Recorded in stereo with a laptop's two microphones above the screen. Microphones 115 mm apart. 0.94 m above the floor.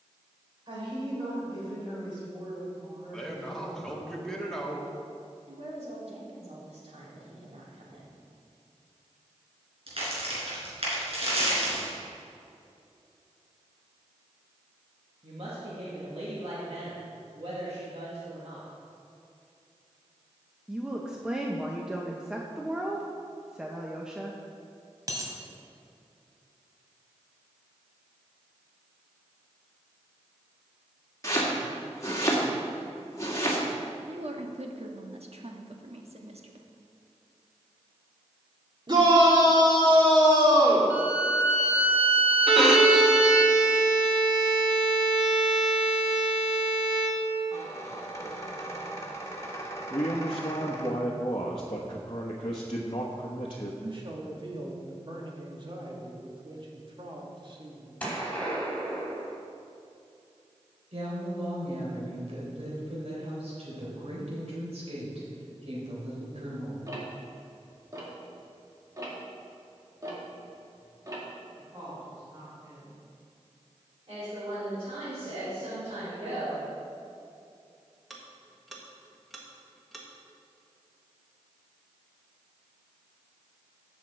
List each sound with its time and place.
0.7 s a woman speaking: 40° right (ahead or behind), 4 m
3.1 s a man speaking: 5° left (ahead or behind), 2 m
5.5 s a woman speaking: 70° right (ahead or behind), 2.5 m
9.9 s a crack: 60° right (ahead or behind), 3.5 m
15.2 s a woman speaking: 60° right (ahead or behind), 1.6 m
20.7 s a woman speaking: 5° right (ahead or behind), 1.0 m
25.1 s a dropped coin: 30° right (ahead or behind), 1.9 m
31.2 s chopping: 25° left (ahead or behind), 2 m
34.1 s a woman speaking: 65° right (ahead or behind), 1.3 m
38.9 s a shout: 40° right (ahead or behind), 2 m
40.9 s a violin: 15° right (ahead or behind), 1.5 m
42.5 s a violin: 5° right (ahead or behind), 0.8 m
47.5 s a squeak: 25° left (ahead or behind), 1.9 m
49.9 s a man speaking: 45° left (ahead or behind), 1.1 m
53.8 s a man speaking: 45° right (ahead or behind), 2 m
58.0 s a gunshot: 10° left (ahead or behind), 4 m
60.9 s a woman speaking: 65° right (ahead or behind), 3.5 m
66.9 s ticking: 30° right (ahead or behind), 2 m
71.5 s a woman speaking: 30° right (ahead or behind), 4 m
74.1 s a woman speaking: 55° right (ahead or behind), 3.5 m
78.1 s ticking: centre (ahead or behind), 1.2 m